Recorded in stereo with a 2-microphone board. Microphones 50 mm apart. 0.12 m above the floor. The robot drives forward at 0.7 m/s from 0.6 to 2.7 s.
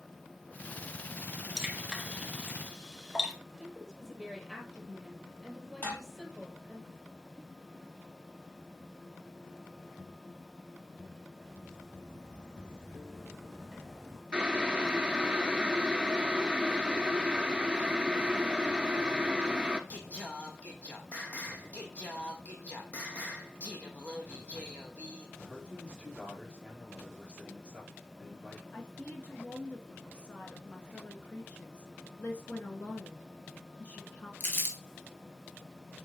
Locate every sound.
1.6 s dripping: 10° right (ahead or behind), 1.4 m; by 3.3 s 5° right (ahead or behind), 1.8 m
3.6 s a woman speaking: centre (ahead or behind), 2.5 m
5.8 s dishes clattering: 35° left (ahead or behind), 2 m
11.4 s footsteps: 40° left (ahead or behind), 3.5 m; by 14.2 s 15° right (ahead or behind), 2 m
14.3 s boiling: 20° right (ahead or behind), 0.6 m
19.9 s singing: 30° left (ahead or behind), 1.2 m
25.4 s a man speaking: 20° left (ahead or behind), 4 m
28.7 s a woman speaking: 30° left (ahead or behind), 1.3 m
34.4 s crumpling: 40° left (ahead or behind), 2.0 m